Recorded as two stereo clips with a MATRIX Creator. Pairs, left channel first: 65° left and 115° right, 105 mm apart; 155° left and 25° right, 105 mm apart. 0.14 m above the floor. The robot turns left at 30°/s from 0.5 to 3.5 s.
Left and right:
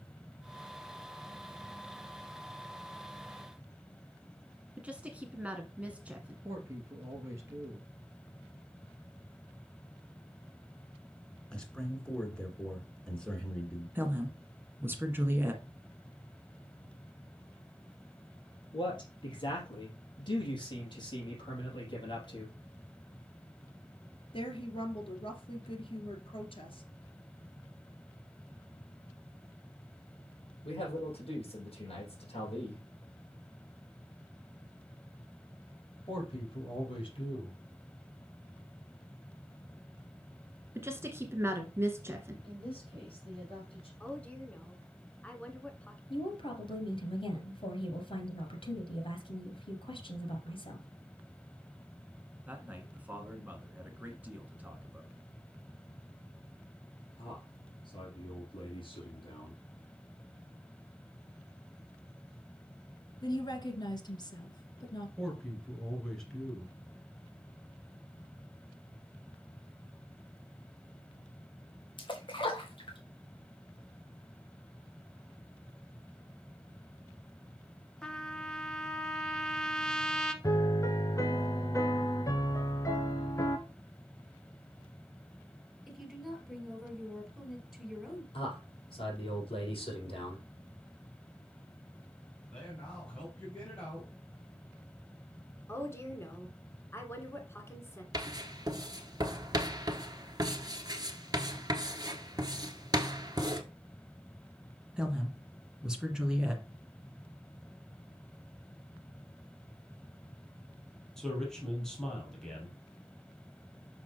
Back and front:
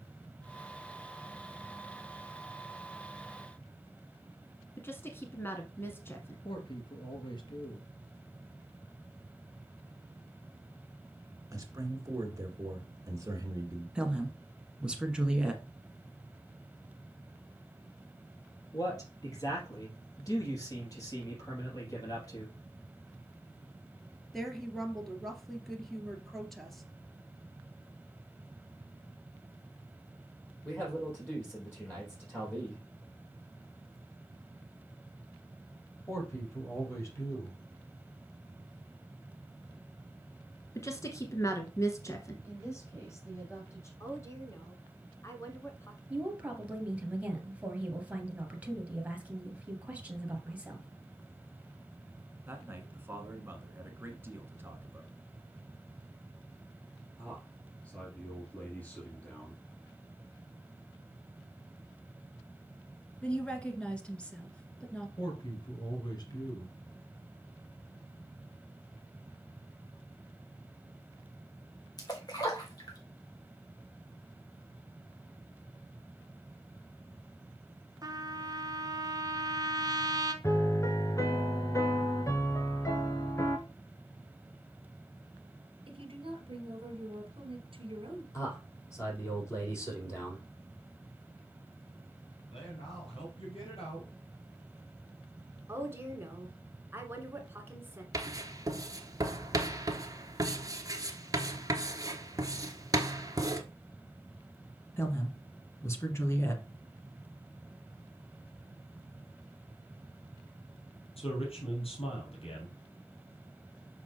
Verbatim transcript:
But just to keep him out of mischief. Poor people always do. I sprang forward, therefore, and Sir Henry beat. Pelham, whispered Juliet. What, exactly, do you seem to see me permanently given up to? There he rumbled a roughly good-humored protest. We have little to do, said the two knights, to tell thee. Poor people always do. But just to keep him out of mischief. In this case, the advantage. Oh dear, no. I wonder what pot. You will probably meet him again, for he will find an opportunity of asking you a few questions about myself. That night, the father and mother had a great deal to talk about. Ah, sighed the old lady, sitting down. Then he recognized himself, but not. Poor people always do. Sighed the old lady, sitting down. Then I'll help you get it out. Oh dear, no. I wonder what Hawkins said. Pelham, whispered Juliet. Sir Richmond smiled again.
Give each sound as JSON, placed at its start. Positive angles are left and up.
{"t": 4.8, "sound": "a woman speaking", "azimuth_deg": -170, "distance_m": 1.1}
{"t": 6.5, "sound": "a man speaking", "azimuth_deg": -170, "distance_m": 2.0}
{"t": 11.5, "sound": "a man speaking", "azimuth_deg": -5, "distance_m": 1.9}
{"t": 13.9, "sound": "a woman speaking", "azimuth_deg": -90, "distance_m": 1.3}
{"t": 18.7, "sound": "a man speaking", "azimuth_deg": 105, "distance_m": 4.5}
{"t": 24.3, "sound": "a woman speaking", "azimuth_deg": 70, "distance_m": 2.0}
{"t": 30.6, "sound": "a man speaking", "azimuth_deg": 85, "distance_m": 4.0}
{"t": 36.1, "sound": "a man speaking", "azimuth_deg": 95, "distance_m": 4.5}
{"t": 40.8, "sound": "a woman speaking", "azimuth_deg": -165, "distance_m": 1.3}
{"t": 42.4, "sound": "a woman speaking", "azimuth_deg": 95, "distance_m": 4.5}
{"t": 44.0, "sound": "a woman speaking", "azimuth_deg": 135, "distance_m": 1.5}
{"t": 46.1, "sound": "a woman speaking", "azimuth_deg": 55, "distance_m": 2.0}
{"t": 52.5, "sound": "a man speaking", "azimuth_deg": -60, "distance_m": 1.4}
{"t": 57.2, "sound": "a man speaking", "azimuth_deg": 85, "distance_m": 2.5}
{"t": 63.2, "sound": "a woman speaking", "azimuth_deg": 80, "distance_m": 1.6}
{"t": 65.2, "sound": "a man speaking", "azimuth_deg": 150, "distance_m": 2.0}
{"t": 72.0, "sound": "a splash", "azimuth_deg": 105, "distance_m": 2.0}
{"t": 78.0, "sound": "a trumpet", "azimuth_deg": -10, "distance_m": 0.8}
{"t": 80.4, "sound": "a piano", "azimuth_deg": 110, "distance_m": 1.1}
{"t": 85.9, "sound": "a woman speaking", "azimuth_deg": -30, "distance_m": 2.0}
{"t": 88.3, "sound": "a man speaking", "azimuth_deg": 95, "distance_m": 4.5}
{"t": 92.5, "sound": "a man speaking", "azimuth_deg": 145, "distance_m": 3.5}
{"t": 95.7, "sound": "a woman speaking", "azimuth_deg": 25, "distance_m": 1.9}
{"t": 98.1, "sound": "writing", "azimuth_deg": -70, "distance_m": 1.1}
{"t": 105.0, "sound": "a woman speaking", "azimuth_deg": 170, "distance_m": 1.6}
{"t": 111.2, "sound": "a man speaking", "azimuth_deg": 150, "distance_m": 3.0}